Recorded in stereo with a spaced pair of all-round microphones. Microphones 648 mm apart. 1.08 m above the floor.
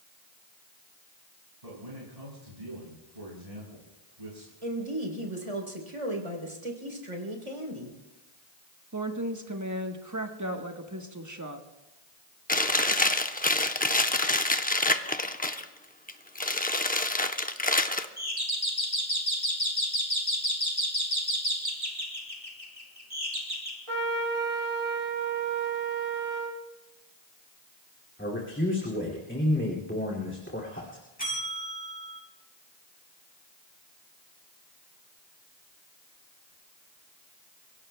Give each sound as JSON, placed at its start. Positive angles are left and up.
{"t": 1.6, "sound": "a man speaking", "side_deg": -85, "distance_m": 6.5}
{"t": 4.6, "sound": "a woman speaking", "side_deg": -65, "distance_m": 3.5}
{"t": 8.9, "sound": "a woman speaking", "side_deg": -25, "distance_m": 1.3}
{"t": 12.5, "sound": "chewing", "side_deg": 15, "distance_m": 0.6}
{"t": 18.2, "sound": "a doorbell", "side_deg": -35, "distance_m": 3.0}
{"t": 23.9, "sound": "a trumpet", "side_deg": 60, "distance_m": 2.5}
{"t": 28.2, "sound": "a man speaking", "side_deg": 20, "distance_m": 2.5}
{"t": 31.2, "sound": "a bell", "side_deg": 15, "distance_m": 7.0}